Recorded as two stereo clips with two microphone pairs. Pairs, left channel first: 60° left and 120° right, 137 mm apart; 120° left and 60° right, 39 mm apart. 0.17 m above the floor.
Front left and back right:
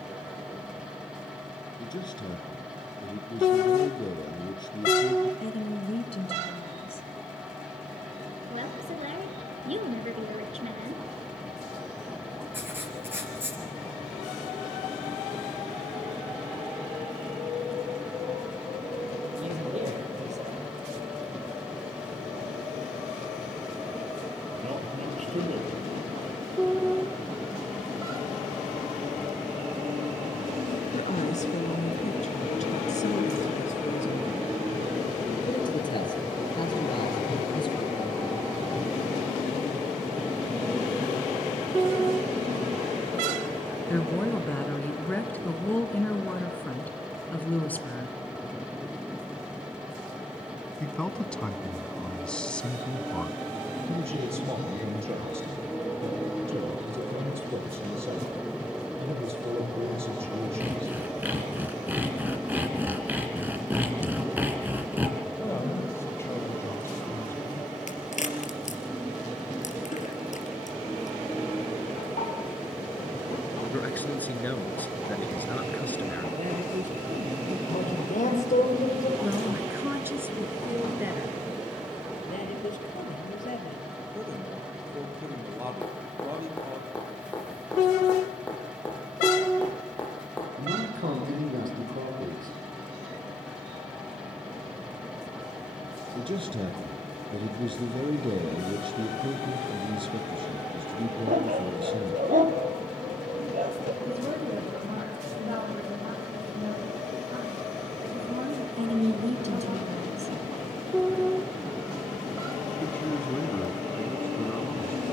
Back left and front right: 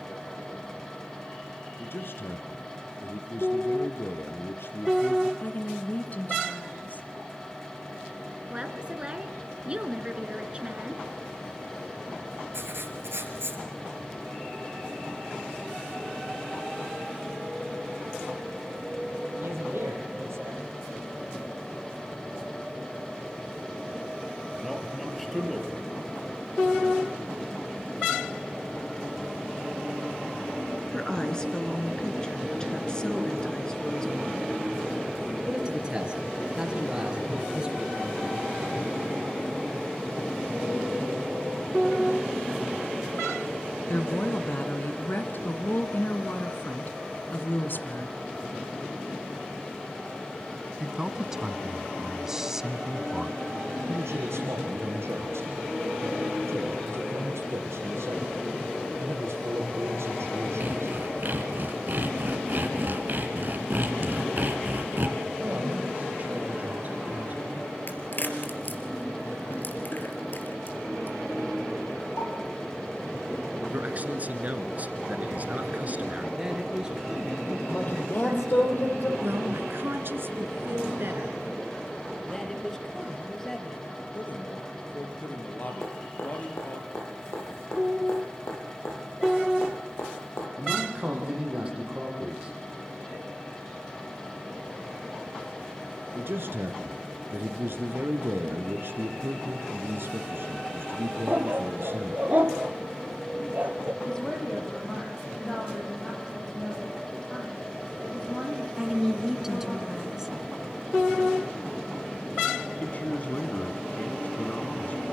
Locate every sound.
1.8 s a man speaking: 115° left, 2 m
5.4 s a woman speaking: 85° left, 2 m
8.5 s a woman speaking: 120° right, 2 m
12.5 s writing: 45° right, 3 m
19.4 s a man speaking: 85° right, 7 m
24.6 s a man speaking: 150° right, 5 m
30.9 s a woman speaking: 55° left, 3 m
35.5 s a man speaking: 10° left, 4 m
43.9 s a woman speaking: 135° left, 1.8 m
50.8 s a man speaking: 10° right, 1.0 m
53.9 s a man speaking: 70° right, 5.5 m
60.6 s sawing: 45° right, 2.5 m
65.3 s a woman speaking: 10° right, 4.5 m
67.9 s a crack: 80° left, 2.5 m
73.7 s a man speaking: 15° right, 2.0 m
76.4 s a man speaking: 130° right, 2.5 m
77.7 s a woman speaking: 75° left, 6 m
79.2 s a woman speaking: 50° right, 2.5 m
82.3 s a man speaking: 45° left, 3 m
84.1 s a man speaking: 165° left, 5 m
85.8 s dripping: 140° left, 5.5 m
90.6 s a man speaking: 125° right, 7 m
96.2 s a man speaking: 75° right, 2 m
101.3 s a dog barking: 110° right, 1.7 m
104.0 s a woman speaking: 165° right, 8.5 m
108.8 s a woman speaking: 135° right, 1.9 m
112.8 s a man speaking: 130° left, 1.4 m